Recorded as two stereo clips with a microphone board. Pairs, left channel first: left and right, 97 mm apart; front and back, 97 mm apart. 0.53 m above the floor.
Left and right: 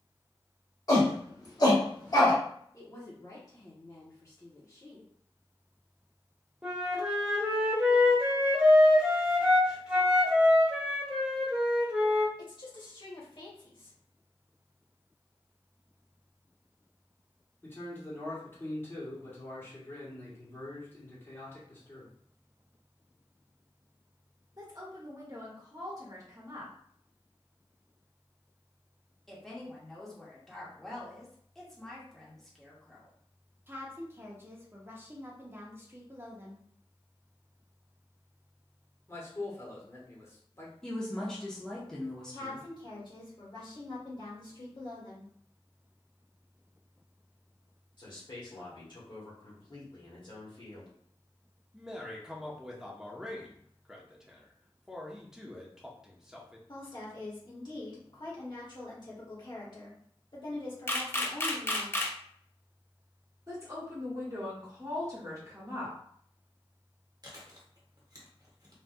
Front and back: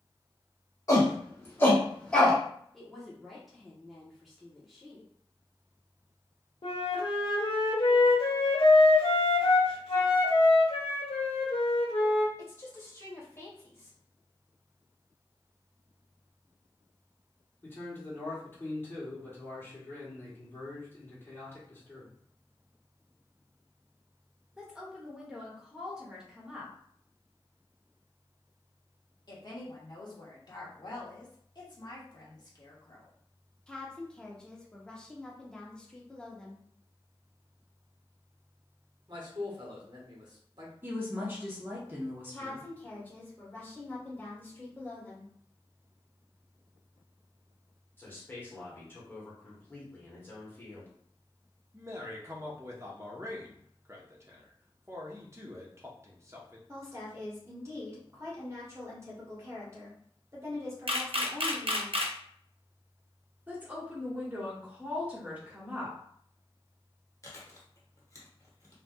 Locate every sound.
0.9 s a shout: 45° left, 1.6 m; by 2.4 s 85° left, 1.2 m
2.7 s a woman speaking: 90° left, 0.8 m
6.6 s a flute: 10° right, 0.9 m
12.4 s a woman speaking: 60° left, 1.6 m
17.6 s a man speaking: 45° left, 1.5 m
24.6 s a woman speaking: 105° right, 1.1 m
29.3 s a woman speaking: 5° left, 1.0 m
33.7 s a woman speaking: 70° right, 0.7 m
39.1 s a man speaking: 145° left, 1.1 m
40.8 s a woman speaking: 160° left, 0.7 m
42.3 s a woman speaking: 65° left, 1.6 m
48.0 s a man speaking: 65° left, 1.4 m
51.7 s a man speaking: 170° right, 0.7 m
56.7 s a woman speaking: 120° left, 1.4 m
60.9 s a camera shutter: 155° left, 0.5 m
63.5 s a woman speaking: 120° right, 1.3 m
67.2 s chewing: 50° right, 0.9 m